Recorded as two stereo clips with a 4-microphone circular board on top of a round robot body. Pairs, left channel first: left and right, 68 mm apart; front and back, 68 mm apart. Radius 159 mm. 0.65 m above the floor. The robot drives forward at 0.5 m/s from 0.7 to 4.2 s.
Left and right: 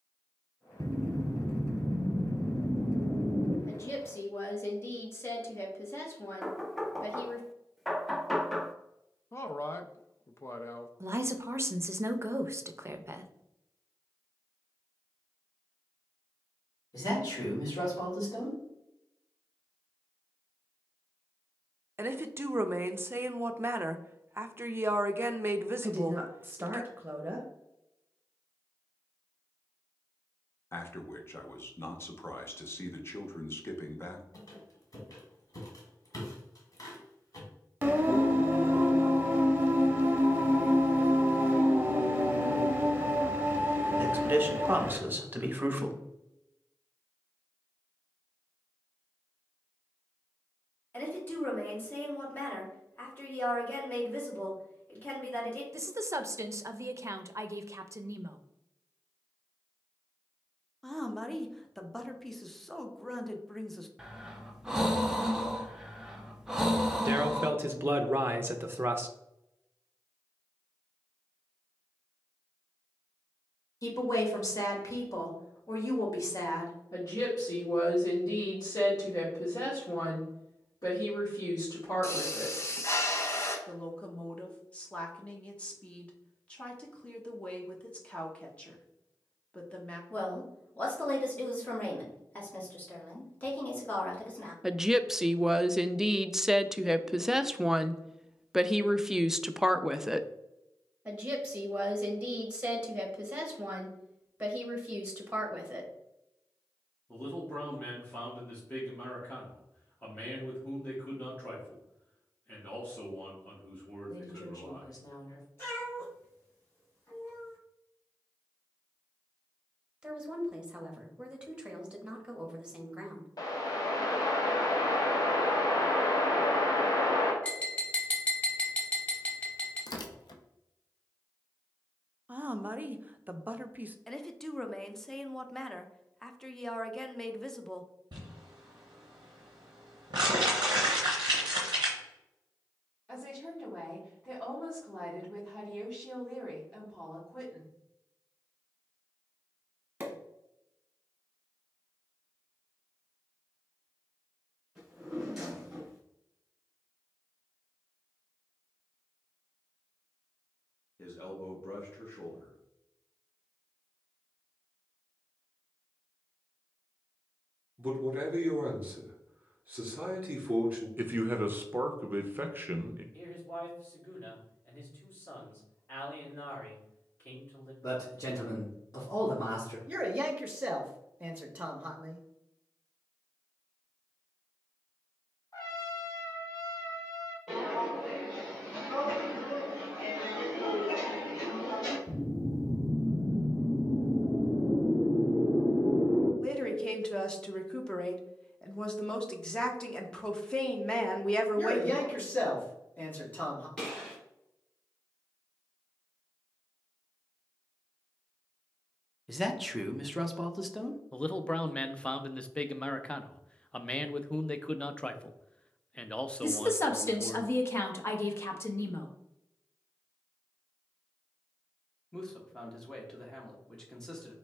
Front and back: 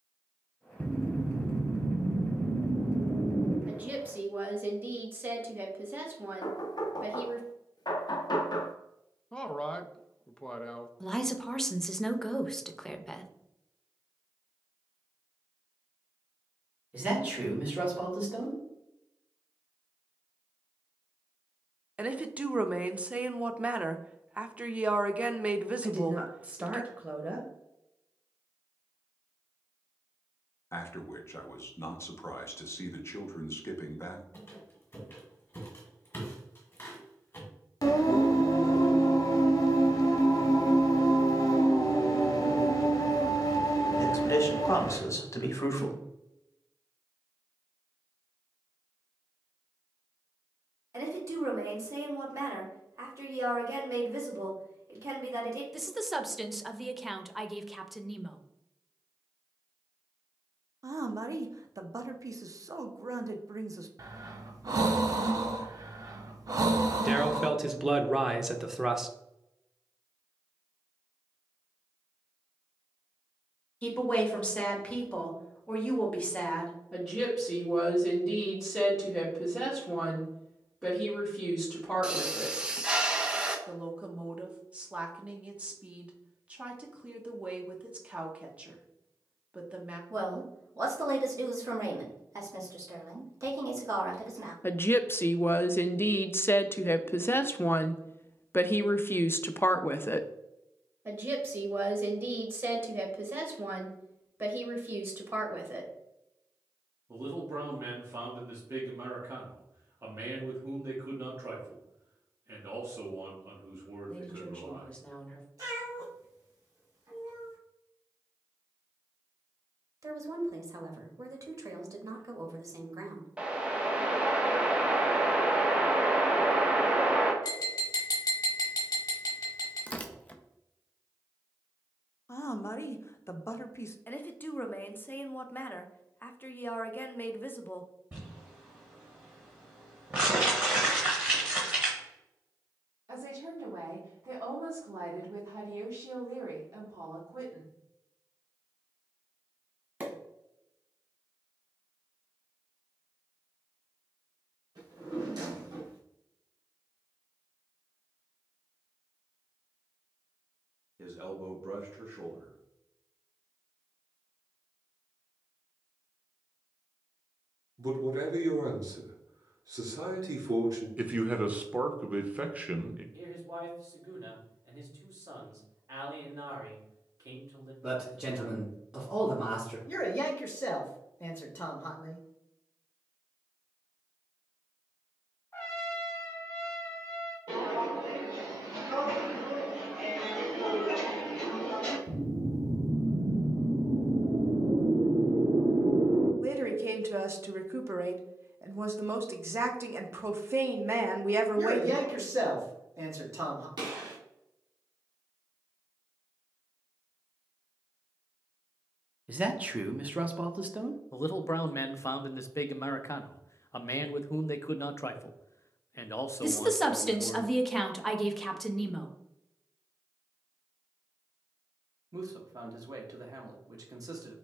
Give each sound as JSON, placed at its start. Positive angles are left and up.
{"t": 0.8, "sound": "a whoosh", "azimuth_deg": -105, "distance_m": 0.7}
{"t": 3.7, "sound": "a woman speaking", "azimuth_deg": 115, "distance_m": 1.3}
{"t": 6.4, "sound": "knocking", "azimuth_deg": 0, "distance_m": 0.5}
{"t": 9.3, "sound": "a man speaking", "azimuth_deg": 70, "distance_m": 0.6}
{"t": 11.0, "sound": "a woman speaking", "azimuth_deg": -80, "distance_m": 0.6}
{"t": 16.9, "sound": "a man speaking", "azimuth_deg": 115, "distance_m": 2.0}
{"t": 22.0, "sound": "a woman speaking", "azimuth_deg": -120, "distance_m": 0.5}
{"t": 25.8, "sound": "a woman speaking", "azimuth_deg": -130, "distance_m": 0.9}
{"t": 30.7, "sound": "a man speaking", "azimuth_deg": 40, "distance_m": 0.9}
{"t": 34.3, "sound": "a squeak", "azimuth_deg": 60, "distance_m": 1.5}
{"t": 37.8, "sound": "singing", "azimuth_deg": -30, "distance_m": 1.0}
{"t": 44.0, "sound": "a man speaking", "azimuth_deg": -30, "distance_m": 1.1}
{"t": 50.9, "sound": "a woman speaking", "azimuth_deg": 150, "distance_m": 2.0}
{"t": 55.7, "sound": "a woman speaking", "azimuth_deg": -95, "distance_m": 0.6}
{"t": 60.8, "sound": "a woman speaking", "azimuth_deg": 175, "distance_m": 0.6}
{"t": 64.0, "sound": "breathing", "azimuth_deg": -170, "distance_m": 0.8}
{"t": 67.0, "sound": "a man speaking", "azimuth_deg": -105, "distance_m": 0.6}
{"t": 73.8, "sound": "a woman speaking", "azimuth_deg": 70, "distance_m": 1.6}
{"t": 76.9, "sound": "a woman speaking", "azimuth_deg": 90, "distance_m": 1.9}
{"t": 82.0, "sound": "a pop", "azimuth_deg": 110, "distance_m": 0.8}
{"t": 83.7, "sound": "a woman speaking", "azimuth_deg": 135, "distance_m": 1.1}
{"t": 90.1, "sound": "a woman speaking", "azimuth_deg": 150, "distance_m": 1.8}
{"t": 94.6, "sound": "a woman speaking", "azimuth_deg": -10, "distance_m": 0.5}
{"t": 101.0, "sound": "a woman speaking", "azimuth_deg": -150, "distance_m": 1.1}
{"t": 107.1, "sound": "a man speaking", "azimuth_deg": 150, "distance_m": 1.6}
{"t": 114.1, "sound": "a woman speaking", "azimuth_deg": 70, "distance_m": 1.5}
{"t": 115.6, "sound": "a cat meowing", "azimuth_deg": 145, "distance_m": 1.6}
{"t": 120.0, "sound": "a woman speaking", "azimuth_deg": -165, "distance_m": 1.2}
{"t": 123.4, "sound": "a whoosh", "azimuth_deg": 110, "distance_m": 1.1}
{"t": 127.4, "sound": "tapping", "azimuth_deg": 25, "distance_m": 0.9}
{"t": 129.9, "sound": "tearing paper", "azimuth_deg": 70, "distance_m": 0.5}
{"t": 132.3, "sound": "a woman speaking", "azimuth_deg": -30, "distance_m": 0.6}
{"t": 134.1, "sound": "a woman speaking", "azimuth_deg": 15, "distance_m": 0.7}
{"t": 138.1, "sound": "crumpling", "azimuth_deg": -110, "distance_m": 0.6}
{"t": 143.1, "sound": "a woman speaking", "azimuth_deg": 165, "distance_m": 1.8}
{"t": 150.0, "sound": "a pop", "azimuth_deg": -135, "distance_m": 1.2}
{"t": 154.8, "sound": "a drawer", "azimuth_deg": -175, "distance_m": 2.0}
{"t": 161.0, "sound": "a man speaking", "azimuth_deg": 135, "distance_m": 1.1}
{"t": 167.8, "sound": "a man speaking", "azimuth_deg": -155, "distance_m": 1.7}
{"t": 171.0, "sound": "a man speaking", "azimuth_deg": -130, "distance_m": 0.7}
{"t": 173.1, "sound": "a man speaking", "azimuth_deg": 150, "distance_m": 2.5}
{"t": 177.8, "sound": "a man speaking", "azimuth_deg": 105, "distance_m": 2.0}
{"t": 179.9, "sound": "a man speaking", "azimuth_deg": -35, "distance_m": 0.8}
{"t": 185.5, "sound": "a trumpet", "azimuth_deg": 55, "distance_m": 1.2}
{"t": 187.5, "sound": "footsteps", "azimuth_deg": -175, "distance_m": 1.3}
{"t": 192.1, "sound": "a whoosh", "azimuth_deg": 165, "distance_m": 1.3}
{"t": 196.4, "sound": "a woman speaking", "azimuth_deg": 160, "distance_m": 0.9}
{"t": 201.6, "sound": "a man speaking", "azimuth_deg": 150, "distance_m": 1.9}
{"t": 203.8, "sound": "a gunshot", "azimuth_deg": 170, "distance_m": 1.4}
{"t": 209.3, "sound": "a man speaking", "azimuth_deg": 180, "distance_m": 0.7}
{"t": 211.1, "sound": "a man speaking", "azimuth_deg": 20, "distance_m": 0.6}
{"t": 216.4, "sound": "a woman speaking", "azimuth_deg": 85, "distance_m": 0.9}
{"t": 222.1, "sound": "a man speaking", "azimuth_deg": 170, "distance_m": 1.0}